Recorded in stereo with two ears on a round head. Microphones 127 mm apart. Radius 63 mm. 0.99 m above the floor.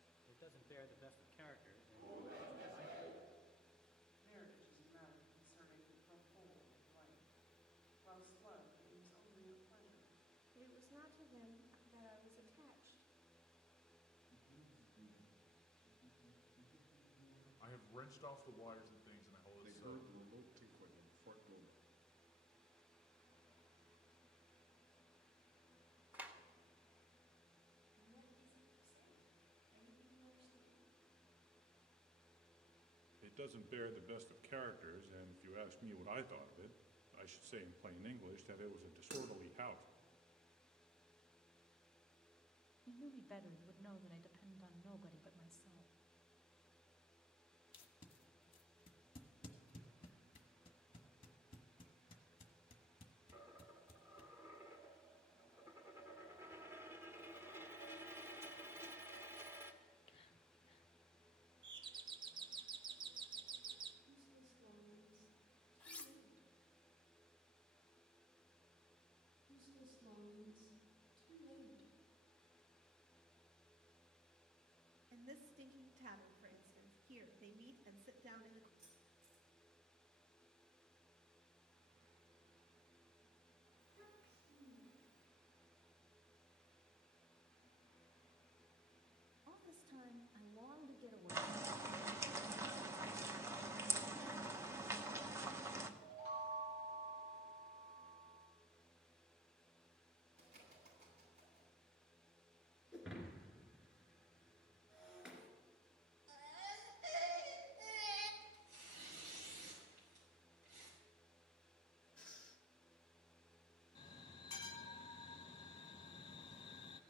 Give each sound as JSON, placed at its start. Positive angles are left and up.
{"t": 0.3, "sound": "a man speaking", "side_deg": 20, "distance_m": 0.9}
{"t": 1.9, "sound": "a shout", "side_deg": -80, "distance_m": 7.5}
{"t": 4.2, "sound": "a woman speaking", "side_deg": 10, "distance_m": 3.5}
{"t": 10.6, "sound": "a woman speaking", "side_deg": -20, "distance_m": 2.0}
{"t": 14.3, "sound": "a man speaking", "side_deg": -65, "distance_m": 5.5}
{"t": 17.6, "sound": "a man speaking", "side_deg": 25, "distance_m": 0.9}
{"t": 19.6, "sound": "a man speaking", "side_deg": -60, "distance_m": 1.2}
{"t": 26.1, "sound": "a clap", "side_deg": -10, "distance_m": 1.3}
{"t": 28.0, "sound": "a woman speaking", "side_deg": -40, "distance_m": 6.0}
{"t": 33.2, "sound": "a man speaking", "side_deg": -50, "distance_m": 0.7}
{"t": 39.1, "sound": "dishes clattering", "side_deg": -85, "distance_m": 2.5}
{"t": 42.9, "sound": "a woman speaking", "side_deg": 5, "distance_m": 0.9}
{"t": 47.7, "sound": "tape being pulled", "side_deg": 35, "distance_m": 1.4}
{"t": 53.3, "sound": "a dropped coin", "side_deg": -15, "distance_m": 1.4}
{"t": 59.8, "sound": "whispering", "side_deg": 40, "distance_m": 1.0}
{"t": 61.6, "sound": "a doorbell", "side_deg": -35, "distance_m": 0.7}
{"t": 64.1, "sound": "a woman speaking", "side_deg": -65, "distance_m": 3.5}
{"t": 65.8, "sound": "cutlery clinking", "side_deg": 10, "distance_m": 0.9}
{"t": 69.5, "sound": "a woman speaking", "side_deg": -35, "distance_m": 5.5}
{"t": 75.1, "sound": "a woman speaking", "side_deg": -55, "distance_m": 1.3}
{"t": 78.8, "sound": "keys jangling", "side_deg": -75, "distance_m": 8.5}
{"t": 83.8, "sound": "a child speaking", "side_deg": -85, "distance_m": 6.0}
{"t": 89.5, "sound": "a woman speaking", "side_deg": -30, "distance_m": 1.4}
{"t": 91.3, "sound": "frying", "side_deg": -20, "distance_m": 0.9}
{"t": 96.0, "sound": "a chime", "side_deg": -75, "distance_m": 3.0}
{"t": 100.4, "sound": "a bird", "side_deg": -50, "distance_m": 7.5}
{"t": 102.9, "sound": "breaking glass", "side_deg": -5, "distance_m": 2.0}
{"t": 106.3, "sound": "a baby crying", "side_deg": -55, "distance_m": 2.0}
{"t": 108.4, "sound": "tearing paper", "side_deg": -55, "distance_m": 5.5}
{"t": 112.2, "sound": "breathing", "side_deg": 10, "distance_m": 1.3}
{"t": 114.0, "sound": "a bell", "side_deg": 35, "distance_m": 1.0}